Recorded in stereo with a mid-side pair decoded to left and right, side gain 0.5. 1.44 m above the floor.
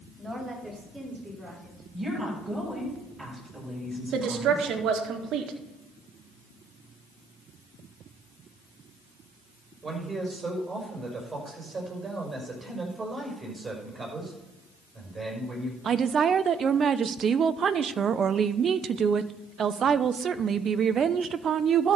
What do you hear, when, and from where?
0.2 s a woman speaking: 10° right, 3.5 m; by 1.8 s 20° right, 4.5 m
1.9 s a woman speaking: 10° right, 7 m
4.1 s a woman speaking: 65° right, 1.8 m
9.8 s a man speaking: 25° right, 6 m
15.8 s a woman speaking: 45° right, 0.8 m